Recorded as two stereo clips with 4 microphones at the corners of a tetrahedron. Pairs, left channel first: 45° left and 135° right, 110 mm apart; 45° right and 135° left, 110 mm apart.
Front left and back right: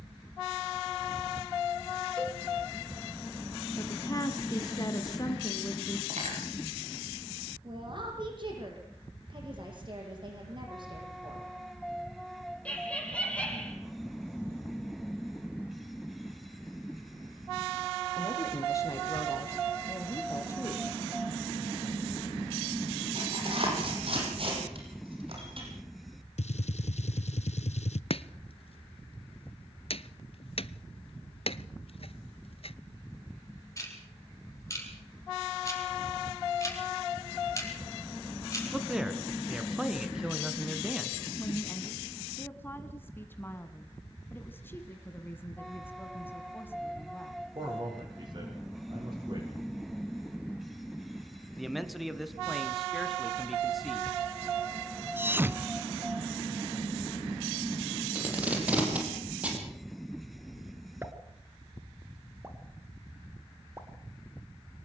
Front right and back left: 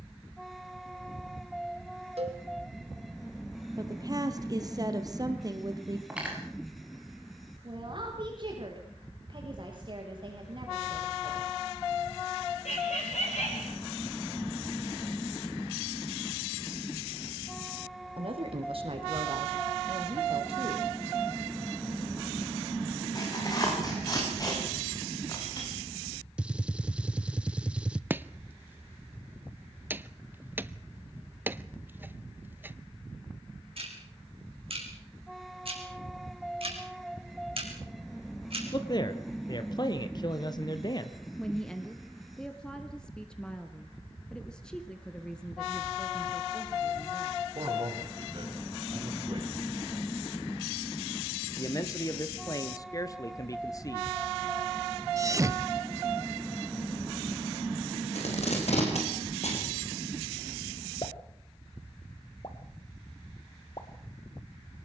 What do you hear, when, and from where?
2.2 s a cowbell: 125° left, 3.5 m
3.8 s a woman speaking: 90° left, 2 m
6.1 s cutlery clinking: 145° right, 6.5 m
7.6 s a woman speaking: straight behind, 7.5 m
12.7 s laughter: 35° right, 6 m
18.2 s a woman speaking: 105° left, 3.5 m
23.1 s tearing paper: 100° right, 7 m
26.4 s a gunshot: 55° left, 0.5 m
28.1 s chopping: 65° left, 0.6 m
33.8 s ticking: 105° left, 4.5 m
38.7 s a man speaking: 55° right, 1.4 m
41.4 s a woman speaking: 25° left, 1.4 m
47.5 s a man speaking: straight behind, 7 m
51.6 s a man speaking: 45° right, 1.2 m
55.2 s a thud: 165° left, 0.6 m
58.1 s tape being pulled: 60° right, 6 m
61.0 s a pop: 70° right, 1.7 m